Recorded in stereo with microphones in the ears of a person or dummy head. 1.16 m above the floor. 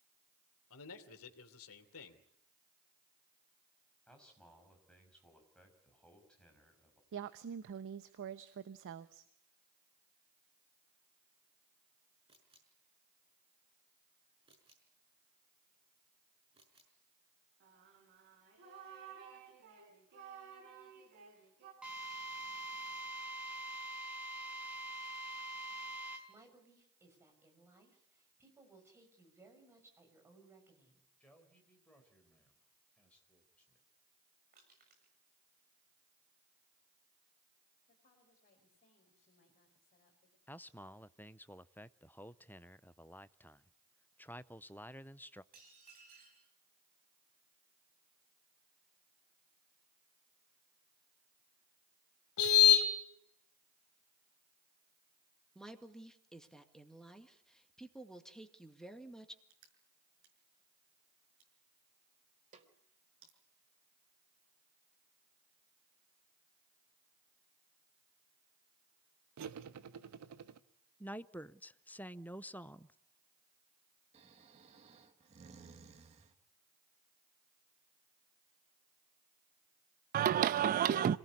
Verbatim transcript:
On the next visit, it was the same thing. How small of things will affect the whole tenor of... The oxen and ponies foraged for themselves. My belief is that in life, people will take you very much at your own reckoning. Shall he be brought here, ma'am? Asked the smith. Her father was right in saying that she might not have set up for the... How small of things will affect the whole tenor of a lifetime. Trifles lighter than straw. My belief is that in life, people will take you very much... Nightbirds sang no song.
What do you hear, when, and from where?
0.7 s a man speaking: 75° left (ahead or behind), 3 m
4.1 s a man speaking: centre (ahead or behind), 6 m
7.1 s a woman speaking: 60° right (ahead or behind), 0.9 m
12.3 s a camera shutter: 30° right (ahead or behind), 6 m
17.6 s singing: 55° right (ahead or behind), 5 m
21.8 s a drill: 5° right (ahead or behind), 6 m
26.3 s a woman speaking: 10° right (ahead or behind), 7 m
31.2 s a man speaking: 5° left (ahead or behind), 4.5 m
34.5 s crushing: 45° right (ahead or behind), 7 m
37.9 s a woman speaking: 30° left (ahead or behind), 5.5 m
40.5 s a man speaking: 5° left (ahead or behind), 0.5 m
45.5 s dishes clattering: 45° right (ahead or behind), 5 m
52.4 s a car horn: 75° left (ahead or behind), 2.5 m
55.5 s a woman speaking: 5° left (ahead or behind), 2 m
59.5 s crushing: 80° right, 6 m
62.5 s a snare drum: 35° right (ahead or behind), 3.5 m
69.4 s cutlery clinking: 80° right, 1.1 m
71.0 s a woman speaking: 10° left (ahead or behind), 0.6 m
74.1 s snoring: 30° right (ahead or behind), 2 m
80.1 s singing: 40° right (ahead or behind), 0.6 m